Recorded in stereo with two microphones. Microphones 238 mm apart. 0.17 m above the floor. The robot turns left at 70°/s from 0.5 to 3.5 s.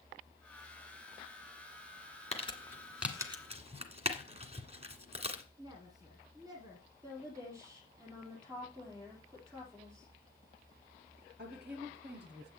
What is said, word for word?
Never, sir. Never. Fill the dish, and on the top layer, put truffles. I became acquainted with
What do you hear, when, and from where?
2.3 s crumpling: 30° left (ahead or behind), 1.7 m; by 5.4 s 25° right (ahead or behind), 1.7 m
5.6 s a woman speaking: 15° right (ahead or behind), 2 m
7.0 s a woman speaking: 15° right (ahead or behind), 5 m
11.4 s a woman speaking: 45° right (ahead or behind), 3.5 m